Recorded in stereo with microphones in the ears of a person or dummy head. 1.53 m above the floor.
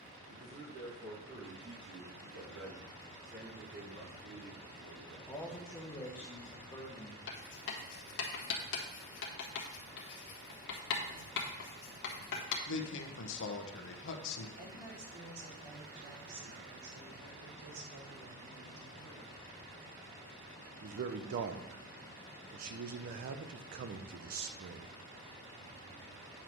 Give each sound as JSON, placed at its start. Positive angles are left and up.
{"t": 0.3, "sound": "a man speaking", "side_deg": -65, "distance_m": 1.8}
{"t": 5.3, "sound": "a man speaking", "side_deg": 15, "distance_m": 1.2}
{"t": 7.3, "sound": "writing", "side_deg": 65, "distance_m": 1.4}
{"t": 12.7, "sound": "a man speaking", "side_deg": 70, "distance_m": 1.1}
{"t": 14.6, "sound": "a woman speaking", "side_deg": -85, "distance_m": 2.5}
{"t": 20.8, "sound": "a man speaking", "side_deg": -60, "distance_m": 0.8}